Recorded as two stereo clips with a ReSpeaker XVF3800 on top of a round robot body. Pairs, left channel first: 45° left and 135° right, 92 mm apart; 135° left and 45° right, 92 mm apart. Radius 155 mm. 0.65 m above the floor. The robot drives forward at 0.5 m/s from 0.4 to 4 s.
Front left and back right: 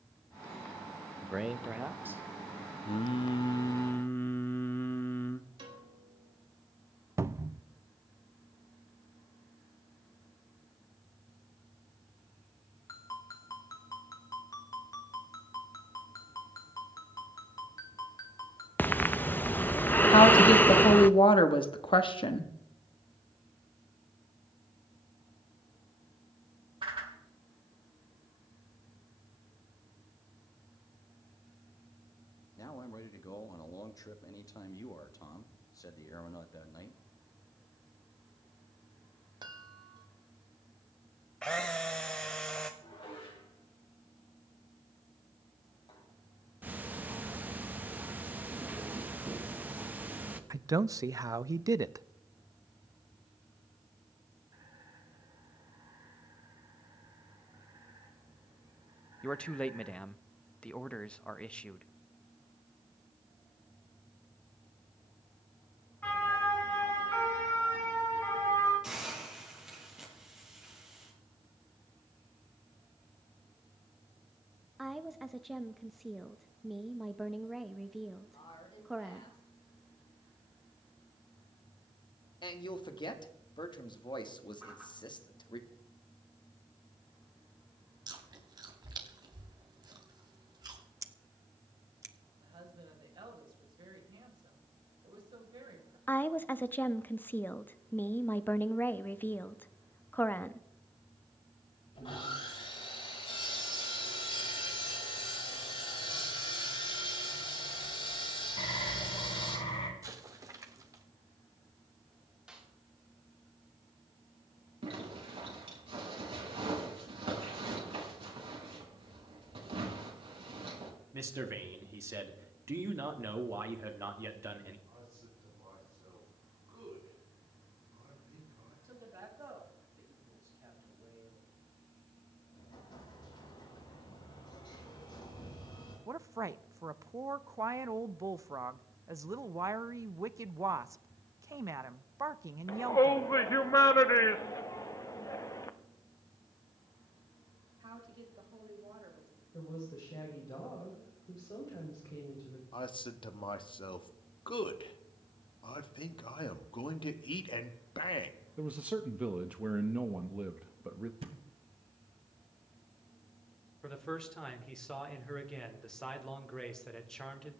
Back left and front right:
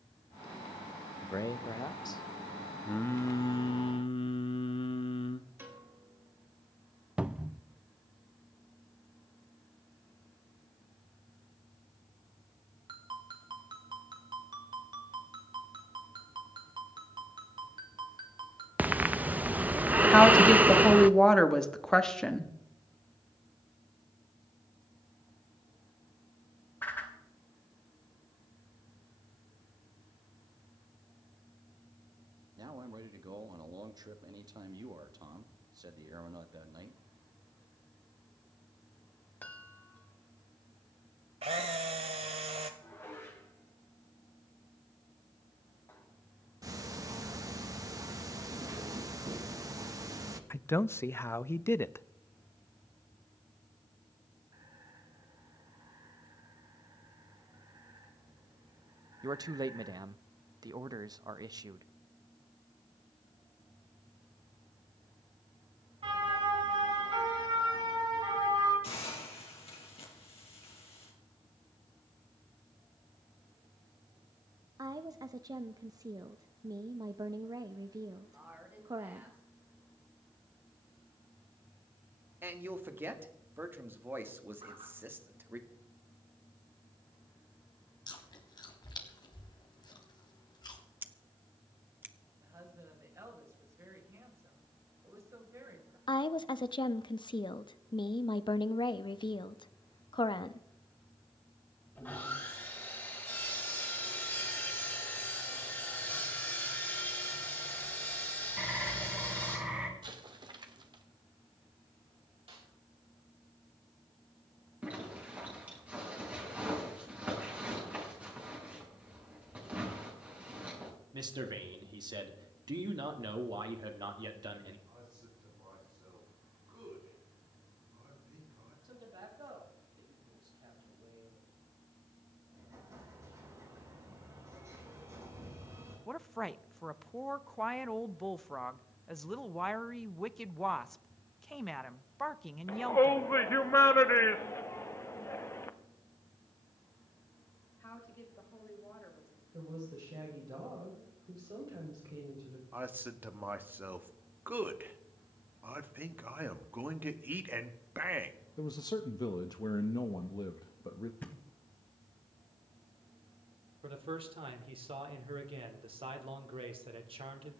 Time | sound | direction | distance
1.2 | a man speaking | 135° left | 0.7 m
2.9 | singing | 65° left | 0.8 m
5.6 | a piano | 110° right | 4 m
7.2 | a cupboard door | 115° right | 0.7 m
12.9 | a ringtone | 10° right | 1.9 m
18.8 | breathing | 5° left | 0.7 m
20.1 | a woman speaking | 55° left | 1.5 m
26.8 | a whoosh | 160° right | 3.5 m
32.6 | a man speaking | 5° right | 1.2 m
39.4 | a chime | 155° right | 1.7 m
41.4 | a camera shutter | 35° right | 0.5 m
42.8 | dishes clattering | 70° left | 3.5 m
46.6 | ticking | 70° right | 1.6 m
50.5 | a man speaking | 170° right | 0.6 m
54.5 | a bird | 85° right | 8 m
59.2 | a man speaking | 30° right | 0.7 m
66.0 | a siren | 30° right | 9 m
68.8 | a hiss | 140° left | 4 m
74.8 | a woman speaking | 45° right | 0.9 m
78.3 | a woman speaking | 25° left | 5 m
82.4 | a man speaking | 20° left | 1.9 m
84.6 | a whoosh | 55° right | 10 m
88.1 | chewing | straight behind | 2 m
91.0 | scissors | 100° right | 1.4 m
92.4 | a woman speaking | 100° right | 4.5 m
96.1 | a woman speaking | 115° left | 0.9 m
102.0 | sawing | 65° left | 9.5 m
108.6 | a bird | 35° left | 6 m
110.0 | an explosion | 80° right | 1.7 m
112.5 | a snare drum | 55° right | 4.5 m
114.8 | a zipper | 120° right | 6.5 m
121.1 | a man speaking | 80° right | 2 m
124.9 | a man speaking | 90° right | 7.5 m
128.8 | a man speaking | 80° right | 6 m
132.5 | an explosion | 10° left | 7 m
136.1 | a woman speaking | 140° right | 0.8 m
142.7 | a shout | 85° left | 1.5 m
147.8 | a woman speaking | 165° right | 4.5 m
149.5 | a woman speaking | straight ahead | 3.5 m
152.7 | a man speaking | 25° left | 1.3 m
158.6 | a man speaking | 155° left | 1.1 m
161.2 | a thud | 150° right | 1.6 m
163.8 | a man speaking | 40° right | 2.5 m